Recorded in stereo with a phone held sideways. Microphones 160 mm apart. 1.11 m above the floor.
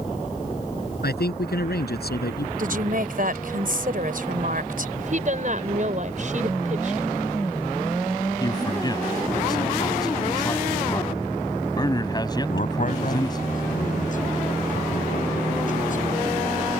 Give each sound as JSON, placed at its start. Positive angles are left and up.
{"t": 1.0, "sound": "a man speaking", "side_deg": 85}
{"t": 2.6, "sound": "a woman speaking", "side_deg": -60}
{"t": 5.0, "sound": "a woman speaking", "side_deg": -55}
{"t": 8.4, "sound": "a man speaking", "side_deg": 25}
{"t": 12.5, "sound": "a man speaking", "side_deg": 55}